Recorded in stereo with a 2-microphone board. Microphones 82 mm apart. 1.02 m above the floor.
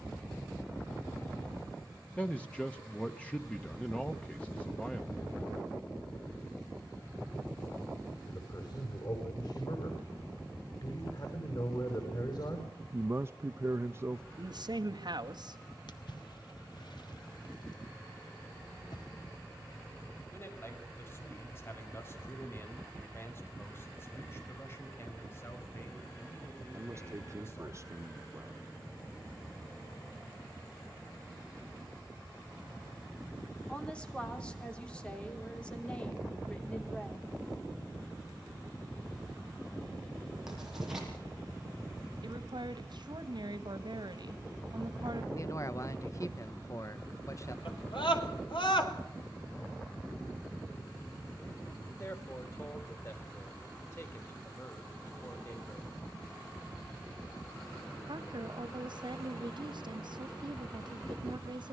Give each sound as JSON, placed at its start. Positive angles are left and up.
{"t": 2.2, "sound": "a man speaking", "side_deg": 15, "distance_m": 1.0}
{"t": 8.3, "sound": "a man speaking", "side_deg": 55, "distance_m": 5.0}
{"t": 12.9, "sound": "a man speaking", "side_deg": -30, "distance_m": 0.5}
{"t": 14.4, "sound": "a man speaking", "side_deg": -60, "distance_m": 1.5}
{"t": 15.9, "sound": "a splash", "side_deg": 65, "distance_m": 2.0}
{"t": 20.3, "sound": "a man speaking", "side_deg": 30, "distance_m": 4.5}
{"t": 26.7, "sound": "a man speaking", "side_deg": -35, "distance_m": 1.1}
{"t": 33.7, "sound": "a woman speaking", "side_deg": 15, "distance_m": 3.0}
{"t": 40.5, "sound": "writing", "side_deg": -5, "distance_m": 8.0}
{"t": 42.2, "sound": "a woman speaking", "side_deg": -65, "distance_m": 1.5}
{"t": 45.3, "sound": "a man speaking", "side_deg": 40, "distance_m": 1.0}
{"t": 47.6, "sound": "a scream", "side_deg": 80, "distance_m": 5.0}
{"t": 51.9, "sound": "a man speaking", "side_deg": 35, "distance_m": 2.0}
{"t": 58.1, "sound": "a woman speaking", "side_deg": -70, "distance_m": 0.9}